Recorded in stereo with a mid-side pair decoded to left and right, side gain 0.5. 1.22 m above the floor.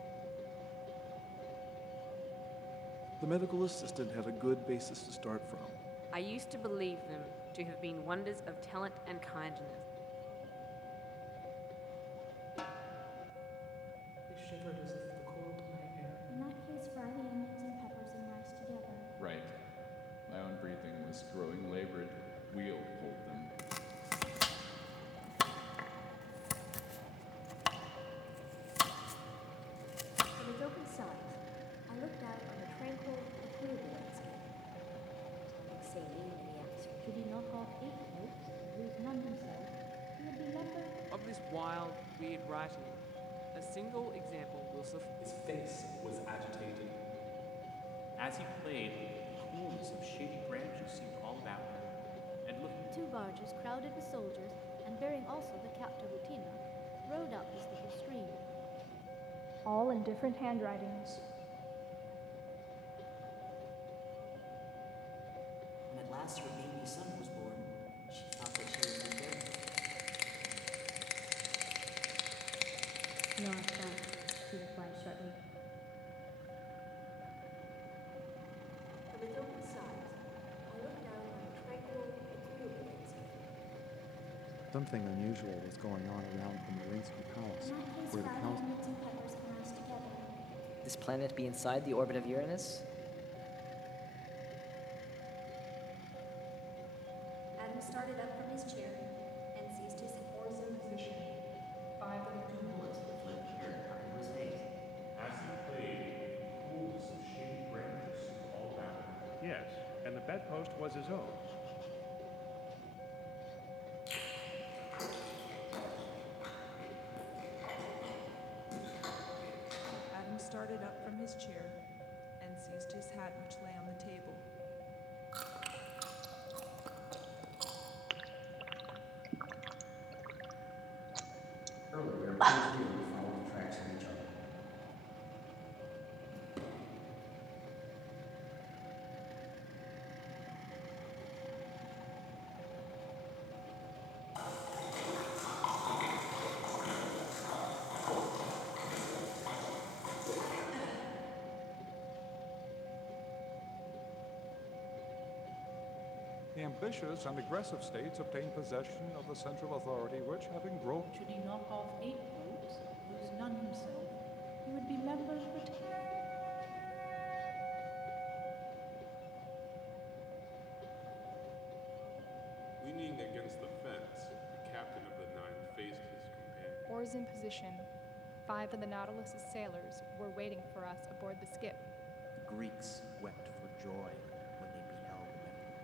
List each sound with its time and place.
3.2 s a man speaking: 10° right, 0.7 m
6.1 s a woman speaking: 10° right, 0.7 m
12.6 s a snare drum: 20° left, 2.5 m
14.3 s a woman speaking: 25° right, 5 m
16.3 s a woman speaking: 40° left, 1.9 m
19.2 s a man speaking: 60° left, 1.3 m
23.6 s chopping: 30° left, 1.3 m
30.4 s a woman speaking: 55° left, 2.5 m
37.0 s a woman speaking: 60° right, 1.3 m
41.1 s a woman speaking: 45° right, 0.7 m
45.2 s a man speaking: 45° left, 5.5 m
48.2 s a man speaking: 55° left, 2.5 m
52.8 s a woman speaking: straight ahead, 1.1 m
59.6 s a woman speaking: 40° right, 0.6 m
65.9 s a man speaking: 35° left, 4.5 m
68.3 s a finger snap: 65° left, 1.8 m
73.4 s a woman speaking: 10° right, 1.6 m
79.1 s a woman speaking: 10° left, 4.5 m
84.7 s a man speaking: 55° left, 0.6 m
87.6 s a woman speaking: 65° left, 4 m
90.8 s a man speaking: 10° left, 0.9 m
97.6 s a woman speaking: 70° right, 3 m
100.3 s a woman speaking: straight ahead, 7 m
102.5 s a man speaking: 25° left, 8.5 m
105.2 s a man speaking: 20° left, 4.5 m
109.4 s a man speaking: 45° left, 0.8 m
114.1 s chewing: 45° left, 10 m
120.1 s a woman speaking: 55° left, 1.5 m
125.3 s chewing: 65° right, 2 m
128.1 s a gasp: 45° right, 0.7 m
131.9 s a man speaking: 50° left, 8.5 m
136.3 s a drawer: 25° right, 7 m
144.3 s a splash: 60° left, 8.5 m
150.7 s a gasp: 10° right, 7.5 m
156.6 s a man speaking: 10° left, 0.8 m
161.1 s a woman speaking: 40° right, 2.5 m
165.8 s a flute: 30° right, 1.0 m
172.8 s a man speaking: 10° left, 2.5 m
176.9 s a woman speaking: 5° right, 0.6 m
182.4 s a man speaking: 5° right, 1.7 m